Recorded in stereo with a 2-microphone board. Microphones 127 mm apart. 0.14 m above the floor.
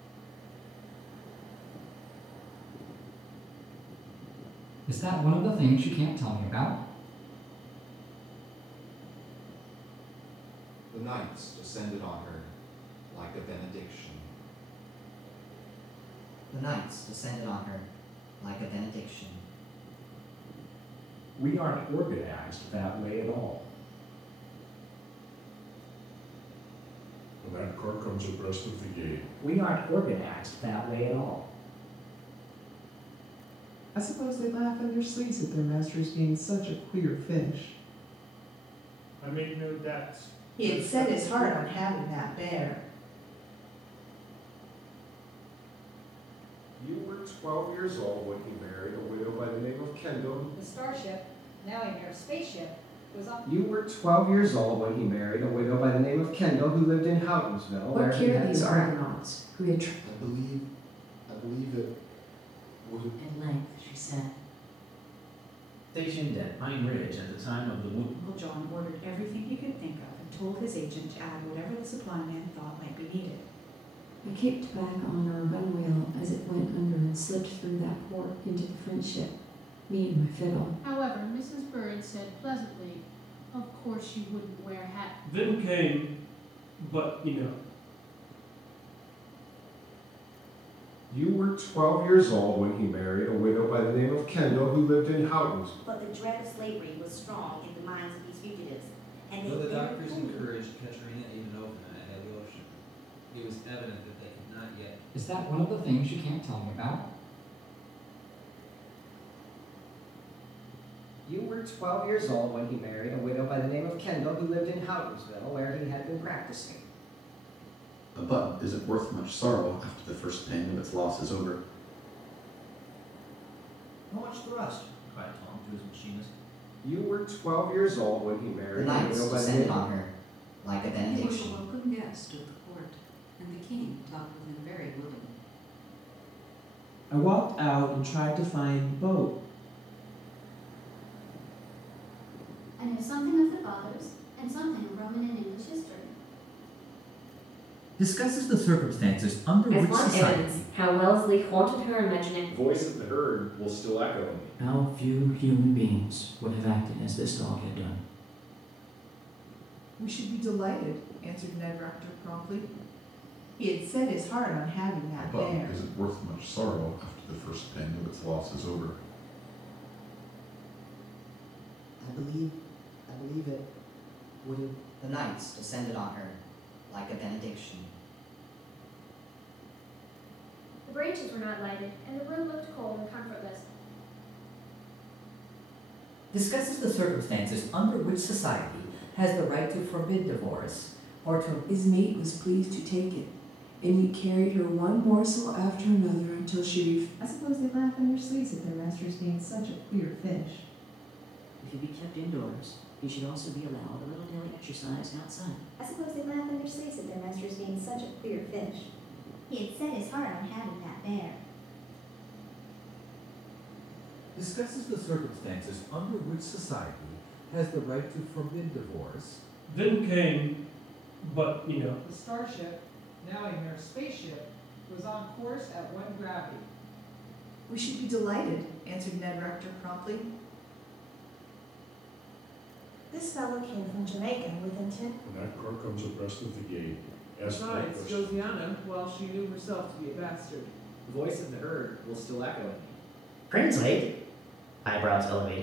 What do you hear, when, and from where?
4.9 s a man speaking: 15° right (ahead or behind), 1.1 m
10.9 s a man speaking: 10° right (ahead or behind), 1.8 m
16.5 s a man speaking: 20° left (ahead or behind), 1.2 m
21.4 s a man speaking: 20° right (ahead or behind), 1.4 m
27.4 s a man speaking: 30° right (ahead or behind), 1.6 m
29.4 s a man speaking: 30° right (ahead or behind), 1.3 m
34.0 s a woman speaking: 20° left (ahead or behind), 1.0 m
39.2 s a man speaking: 30° right (ahead or behind), 1.7 m
40.6 s a woman speaking: 30° right (ahead or behind), 1.9 m
46.8 s a man speaking: 20° right (ahead or behind), 1.0 m
50.5 s a woman speaking: 10° right (ahead or behind), 1.6 m
53.5 s a man speaking: 10° right (ahead or behind), 1.2 m
57.9 s a woman speaking: 20° right (ahead or behind), 1.6 m
60.0 s a man speaking: 35° right (ahead or behind), 1.7 m
63.2 s a woman speaking: 20° right (ahead or behind), 1.8 m
65.9 s a man speaking: 35° right (ahead or behind), 1.4 m
68.1 s a woman speaking: 20° right (ahead or behind), 1.6 m
74.2 s a woman speaking: 30° left (ahead or behind), 1.4 m
80.8 s a woman speaking: 15° left (ahead or behind), 1.2 m
85.2 s a man speaking: 45° right (ahead or behind), 1.9 m
91.1 s a man speaking: 15° left (ahead or behind), 1.0 m
95.9 s a woman speaking: 20° right (ahead or behind), 1.1 m
99.4 s a man speaking: 20° right (ahead or behind), 1.3 m
105.1 s a man speaking: 10° left (ahead or behind), 1.5 m
111.3 s a man speaking: 10° left (ahead or behind), 1.4 m
118.2 s a man speaking: 25° left (ahead or behind), 1.2 m
124.1 s a man speaking: 20° left (ahead or behind), 1.1 m
126.8 s a man speaking: 25° left (ahead or behind), 1.5 m
128.8 s a man speaking: 20° left (ahead or behind), 1.9 m
131.1 s a woman speaking: centre (ahead or behind), 1.8 m
137.1 s a woman speaking: 5° left (ahead or behind), 1.1 m
142.8 s a woman speaking: 30° right (ahead or behind), 1.6 m
148.0 s a man speaking: centre (ahead or behind), 1.5 m
149.7 s a woman speaking: 40° left (ahead or behind), 1.5 m
152.5 s a man speaking: 30° right (ahead or behind), 1.9 m
154.6 s a man speaking: 25° right (ahead or behind), 1.7 m
160.0 s a woman speaking: 5° left (ahead or behind), 1.6 m
163.6 s a woman speaking: 10° left (ahead or behind), 1.1 m
165.2 s a man speaking: 20° left (ahead or behind), 1.1 m
172.0 s a man speaking: 25° left (ahead or behind), 1.3 m
175.0 s a man speaking: 5° right (ahead or behind), 1.8 m
180.9 s a woman speaking: 15° left (ahead or behind), 1.0 m
186.3 s a man speaking: 45° right (ahead or behind), 1.9 m
191.7 s a woman speaking: 25° right (ahead or behind), 1.1 m
197.2 s a woman speaking: 15° right (ahead or behind), 1.2 m
201.6 s a man speaking: 25° left (ahead or behind), 1.7 m
205.8 s a woman speaking: 10° right (ahead or behind), 1.0 m
209.5 s a woman speaking: 5° left (ahead or behind), 1.1 m
214.4 s a man speaking: 30° left (ahead or behind), 1.5 m
219.7 s a man speaking: 45° right (ahead or behind), 1.9 m
222.0 s a woman speaking: 10° left (ahead or behind), 1.2 m
227.7 s a woman speaking: 15° right (ahead or behind), 1.2 m
233.1 s a woman speaking: 5° left (ahead or behind), 1.6 m
235.2 s a man speaking: 25° right (ahead or behind), 1.8 m
237.4 s a woman speaking: 15° right (ahead or behind), 1.1 m
241.1 s a man speaking: 20° right (ahead or behind), 1.0 m
243.5 s a man speaking: centre (ahead or behind), 1.0 m